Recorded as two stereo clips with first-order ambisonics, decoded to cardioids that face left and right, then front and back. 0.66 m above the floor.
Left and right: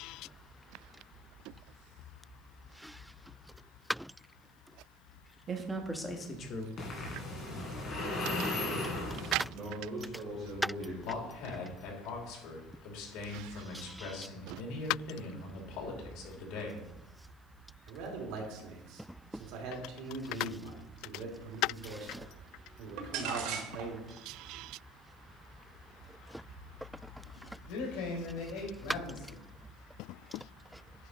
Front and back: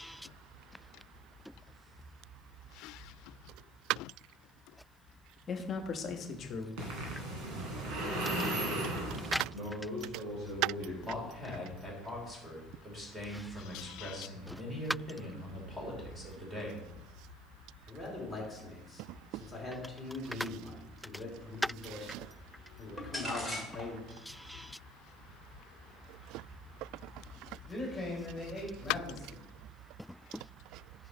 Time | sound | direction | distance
5.5 | a man speaking | 60° right | 0.9 m
6.8 | breathing | 150° left | 2.5 m
9.5 | a man speaking | 150° right | 2.5 m
11.0 | a man speaking | 105° left | 3 m
17.9 | a man speaking | 90° right | 2 m
23.0 | crumpling | 100° right | 1.6 m
27.7 | a man speaking | 80° left | 2.5 m